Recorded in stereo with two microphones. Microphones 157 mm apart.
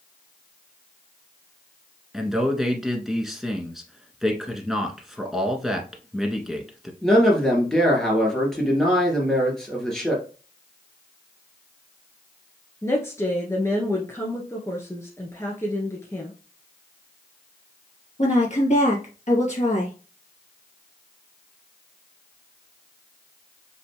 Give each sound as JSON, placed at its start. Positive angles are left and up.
{"t": 2.1, "sound": "a man speaking", "side_deg": 0, "distance_m": 1.2}
{"t": 7.0, "sound": "a man speaking", "side_deg": 5, "distance_m": 2.5}
{"t": 12.8, "sound": "a woman speaking", "side_deg": 15, "distance_m": 1.5}
{"t": 18.2, "sound": "a woman speaking", "side_deg": 45, "distance_m": 3.0}